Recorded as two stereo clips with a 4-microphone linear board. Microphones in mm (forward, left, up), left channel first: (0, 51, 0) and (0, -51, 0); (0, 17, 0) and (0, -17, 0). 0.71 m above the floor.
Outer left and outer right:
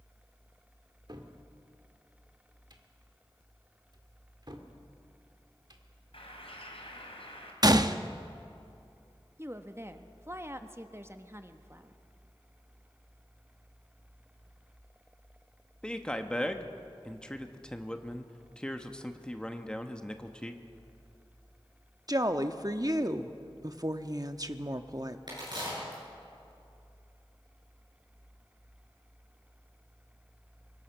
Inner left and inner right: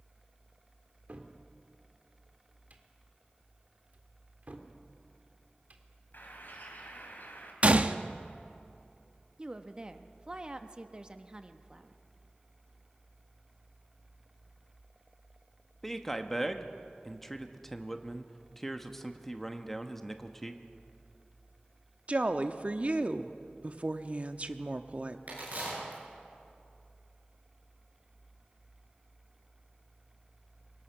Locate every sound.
1.1 s a cupboard door: 45° right (ahead or behind), 1.7 m
6.1 s a bird: 65° left (ahead or behind), 3 m
7.6 s a gunshot: 40° right (ahead or behind), 0.7 m
9.4 s a woman speaking: 25° right (ahead or behind), 0.8 m
15.8 s a man speaking: 10° left (ahead or behind), 1.1 m
22.1 s a woman speaking: 40° right (ahead or behind), 0.9 m
25.3 s a crack: 45° right (ahead or behind), 8.5 m